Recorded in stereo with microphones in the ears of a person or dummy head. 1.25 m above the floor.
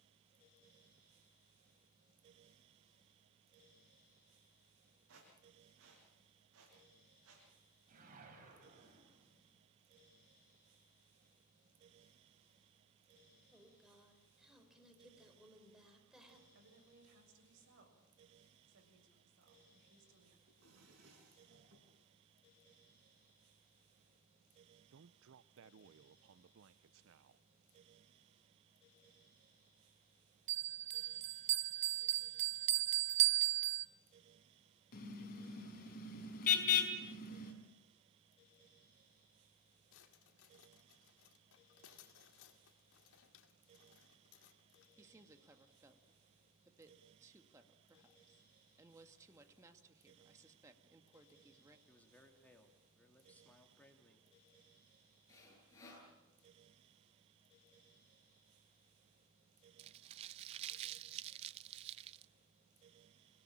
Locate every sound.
5.1 s footsteps: 80° right, 9 m; by 7.5 s 85° right, 10 m
7.9 s a whoosh: 50° right (ahead or behind), 5.5 m
13.5 s a woman speaking: centre (ahead or behind), 5 m
16.5 s a woman speaking: 80° right, 6.5 m
20.5 s a drawer: 75° right (ahead or behind), 8.5 m
24.9 s a man speaking: 65° right (ahead or behind), 0.6 m
30.5 s a bell: 35° right (ahead or behind), 0.8 m
34.9 s a car horn: 55° left (ahead or behind), 4 m
39.9 s a drawer: 75° left (ahead or behind), 1.9 m
45.0 s a woman speaking: 15° right (ahead or behind), 2 m
51.9 s a man speaking: 10° left (ahead or behind), 2.5 m
55.3 s sawing: 20° left (ahead or behind), 9.5 m
59.8 s crumpling: 30° right (ahead or behind), 0.6 m